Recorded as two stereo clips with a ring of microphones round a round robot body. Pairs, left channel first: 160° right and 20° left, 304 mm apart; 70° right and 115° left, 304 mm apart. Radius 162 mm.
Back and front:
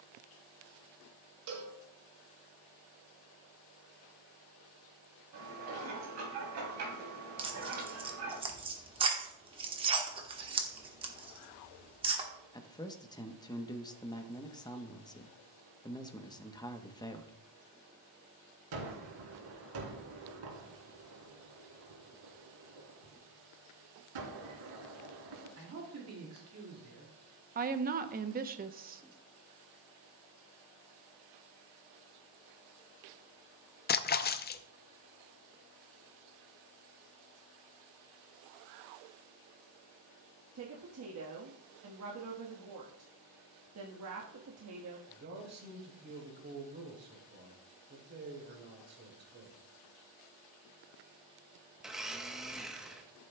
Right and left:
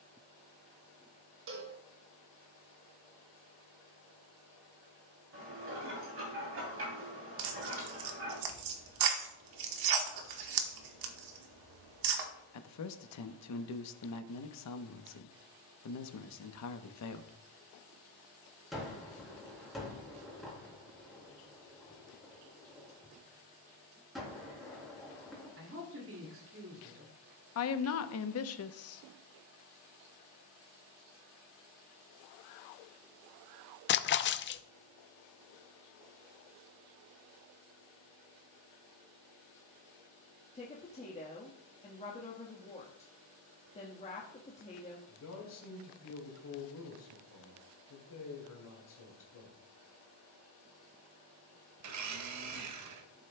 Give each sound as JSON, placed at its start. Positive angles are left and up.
{"t": 1.5, "sound": "a cowbell", "azimuth_deg": 65, "distance_m": 1.7}
{"t": 5.3, "sound": "dishes clattering", "azimuth_deg": 60, "distance_m": 3.0}
{"t": 7.4, "sound": "tearing paper", "azimuth_deg": 95, "distance_m": 1.2}
{"t": 12.5, "sound": "a man speaking", "azimuth_deg": -80, "distance_m": 0.9}
{"t": 18.7, "sound": "a gunshot", "azimuth_deg": 25, "distance_m": 3.5}
{"t": 25.6, "sound": "a man speaking", "azimuth_deg": 65, "distance_m": 2.5}
{"t": 27.6, "sound": "a woman speaking", "azimuth_deg": -35, "distance_m": 0.8}
{"t": 33.9, "sound": "a splash", "azimuth_deg": -110, "distance_m": 0.5}
{"t": 40.5, "sound": "a woman speaking", "azimuth_deg": 0, "distance_m": 1.3}
{"t": 45.1, "sound": "a man speaking", "azimuth_deg": -30, "distance_m": 3.5}
{"t": 51.8, "sound": "a blender", "azimuth_deg": 110, "distance_m": 1.0}